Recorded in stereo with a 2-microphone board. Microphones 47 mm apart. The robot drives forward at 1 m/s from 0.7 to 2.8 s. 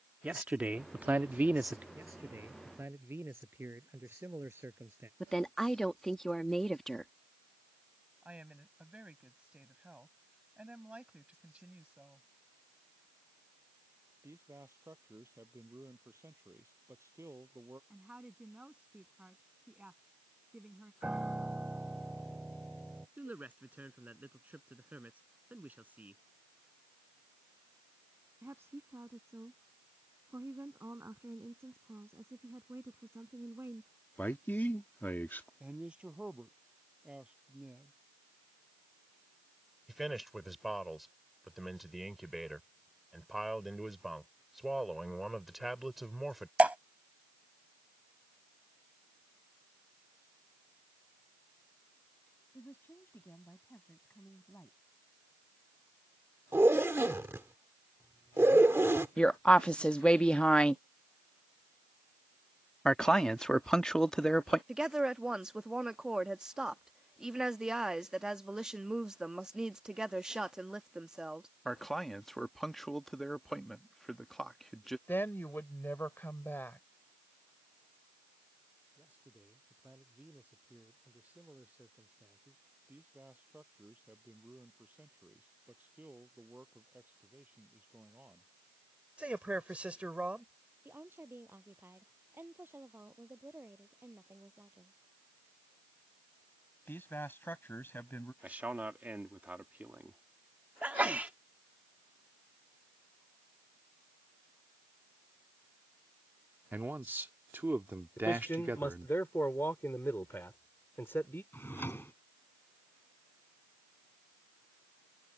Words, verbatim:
Yesterday, the planet Venus appeared. Yesterday, the planet Venus appeared under similar circumstances. But then I don't think you are made of dirt. I am in a very good state of health, and am likely to continue so. These vast structures have been ruined for centuries, but still the work... And how did you know, sweetheart? He asked, giving her... Soon the rest return from that little trip to the hermits, then we shall see. Perhaps he felt it so, for he went on after an instant's pause, as if he had waited for something in vain. Mikey? I exclaimed. And Mister Herbert? Asked Ned. He finished with his bottles, put them into the incubator, and piled into his bunk, swallowing one of the tablets of morphine. It was changed again by peasants coming light. Your office is way behind. Our clients were punctual to their appointment. Together at once with one accord had stopped, even as the eyes that as volition moves them must needs together shut and lift themselves. Our clients were punctual to their appointment, for the clock had just... Then you would never come back. Yesterday, the planet Venus appeared under similar circumstances. These vast structures have been ruined for centuries, but still the work of excavation is going on. Say a prayer for Sister Rob. The arms are being occupied, and Purcellevant was obliterated, and nothing was lacking. These vast structures have been... I shall not end without appealing. And once two of them dashed together... The Christian must therefore walk in the middle path, and set deep...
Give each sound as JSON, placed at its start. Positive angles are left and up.
{"t": 0.2, "sound": "a man speaking", "side_deg": -35}
{"t": 1.9, "sound": "a man speaking", "side_deg": -55}
{"t": 5.2, "sound": "a woman speaking", "side_deg": 10}
{"t": 8.2, "sound": "a woman speaking", "side_deg": -25}
{"t": 14.2, "sound": "a man speaking", "side_deg": -80}
{"t": 17.9, "sound": "a woman speaking", "side_deg": -25}
{"t": 21.0, "sound": "a piano", "side_deg": -25}
{"t": 23.2, "sound": "a man speaking", "side_deg": -35}
{"t": 28.4, "sound": "a woman speaking", "side_deg": -65}
{"t": 34.2, "sound": "a man speaking", "side_deg": 40}
{"t": 35.6, "sound": "a man speaking", "side_deg": -25}
{"t": 39.9, "sound": "a man speaking", "side_deg": -5}
{"t": 46.6, "sound": "dripping", "side_deg": -30}
{"t": 52.5, "sound": "a woman speaking", "side_deg": 50}
{"t": 56.5, "sound": "a zipper", "side_deg": -60}
{"t": 59.2, "sound": "a woman speaking", "side_deg": 25}
{"t": 62.9, "sound": "a man speaking", "side_deg": 15}
{"t": 64.7, "sound": "a woman speaking", "side_deg": -15}
{"t": 71.7, "sound": "a man speaking", "side_deg": 5}
{"t": 75.1, "sound": "a woman speaking", "side_deg": 50}
{"t": 79.0, "sound": "a man speaking", "side_deg": -35}
{"t": 82.9, "sound": "a man speaking", "side_deg": -35}
{"t": 89.2, "sound": "a man speaking", "side_deg": -30}
{"t": 90.8, "sound": "a woman speaking", "side_deg": -50}
{"t": 96.9, "sound": "a man speaking", "side_deg": 50}
{"t": 98.4, "sound": "a man speaking", "side_deg": -35}
{"t": 100.8, "sound": "a sneeze", "side_deg": -30}
{"t": 106.7, "sound": "a man speaking", "side_deg": -45}
{"t": 108.2, "sound": "a man speaking", "side_deg": 55}
{"t": 111.5, "sound": "a drawer", "side_deg": 55}